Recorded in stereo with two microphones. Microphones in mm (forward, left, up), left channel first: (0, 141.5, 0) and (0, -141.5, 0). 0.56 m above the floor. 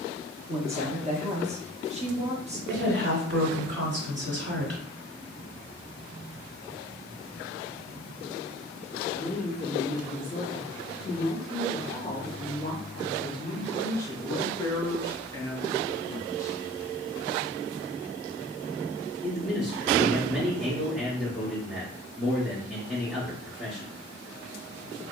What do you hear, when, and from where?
0.5 s a woman speaking: 25° right (ahead or behind), 0.7 m
2.7 s a woman speaking: 40° right (ahead or behind), 1.7 m
9.2 s a woman speaking: 15° left (ahead or behind), 1.2 m
13.5 s a man speaking: 10° left (ahead or behind), 1.0 m
19.2 s a man speaking: centre (ahead or behind), 0.8 m